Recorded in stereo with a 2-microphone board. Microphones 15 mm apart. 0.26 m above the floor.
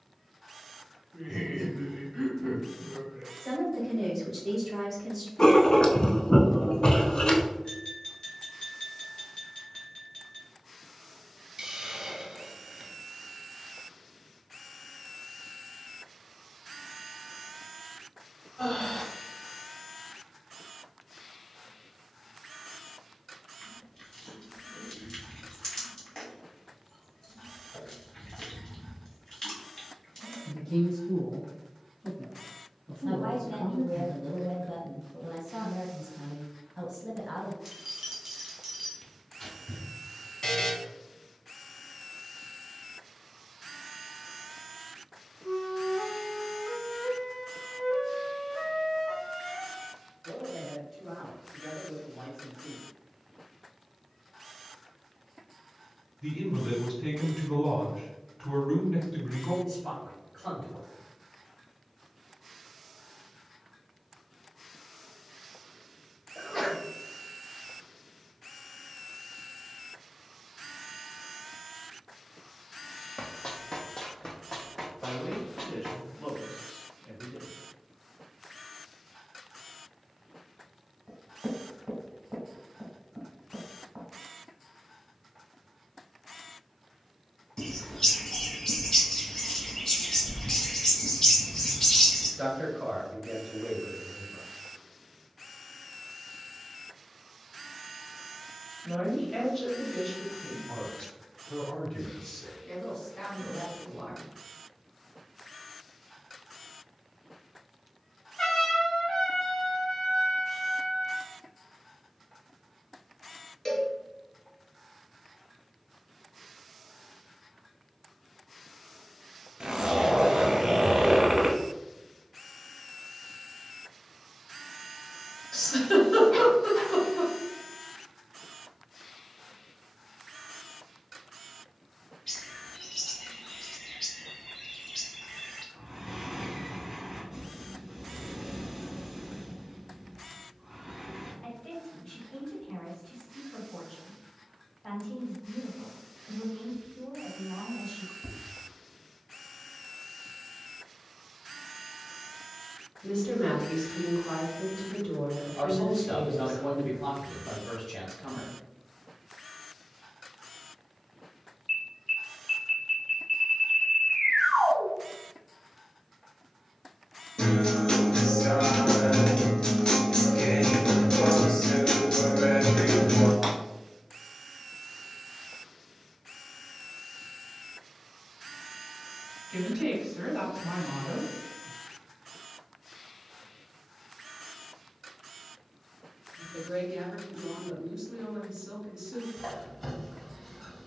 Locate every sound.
1.1 s laughter: 25° left (ahead or behind), 1.5 m; by 3.3 s 35° right (ahead or behind), 1.5 m
3.4 s a woman speaking: 15° left (ahead or behind), 1.5 m
5.4 s writing: 70° left (ahead or behind), 0.6 m
7.6 s tapping: 70° left (ahead or behind), 1.9 m
11.6 s a hiss: 55° right (ahead or behind), 0.6 m
18.6 s breathing: 30° left (ahead or behind), 0.6 m
23.6 s crushing: 45° left (ahead or behind), 1.5 m
30.4 s a man speaking: 30° left (ahead or behind), 1.3 m
33.0 s a woman speaking: 40° right (ahead or behind), 1.9 m
37.6 s keys jangling: 20° right (ahead or behind), 0.9 m
39.0 s tearing paper: 35° left (ahead or behind), 1.2 m
40.4 s a buzzer: 60° left (ahead or behind), 0.6 m
45.4 s a flute: 40° left (ahead or behind), 0.7 m
50.2 s a man speaking: 20° left (ahead or behind), 1.7 m
56.2 s a man speaking: centre (ahead or behind), 2.0 m
59.6 s a man speaking: 30° left (ahead or behind), 1.8 m
66.3 s a sneeze: 30° left (ahead or behind), 1.1 m
73.2 s running footsteps: 70° left (ahead or behind), 0.6 m; by 76.0 s centre (ahead or behind), 1.5 m
75.0 s a man speaking: 25° left (ahead or behind), 1.4 m
81.1 s knocking: 35° right (ahead or behind), 1.3 m
87.6 s a bird: 45° left (ahead or behind), 1.3 m
92.4 s a man speaking: 20° right (ahead or behind), 0.9 m
98.8 s a woman speaking: 25° left (ahead or behind), 1.3 m
100.7 s a man speaking: 55° left (ahead or behind), 1.9 m
102.7 s a woman speaking: 55° left (ahead or behind), 1.9 m
108.4 s a trumpet: 65° left (ahead or behind), 1.0 m
113.7 s a cowbell: 30° left (ahead or behind), 0.9 m
119.6 s a zipper: 60° right (ahead or behind), 0.8 m
125.5 s a giggle: 40° left (ahead or behind), 1.4 m
132.3 s a bird: 20° left (ahead or behind), 0.7 m
135.7 s breathing: 20° right (ahead or behind), 0.9 m
141.4 s a woman speaking: 40° left (ahead or behind), 1.8 m
148.2 s tapping: 30° left (ahead or behind), 0.8 m
153.0 s a woman speaking: 60° left (ahead or behind), 1.9 m
155.6 s a man speaking: 10° left (ahead or behind), 1.1 m
161.7 s an alarm: 5° left (ahead or behind), 1.2 m
167.4 s a guitar: 80° left, 0.7 m
173.4 s breaking glass: 10° right (ahead or behind), 1.5 m
179.5 s a woman speaking: 15° right (ahead or behind), 1.8 m
186.4 s a woman speaking: 40° right (ahead or behind), 1.3 m
189.4 s a squeak: 20° left (ahead or behind), 0.9 m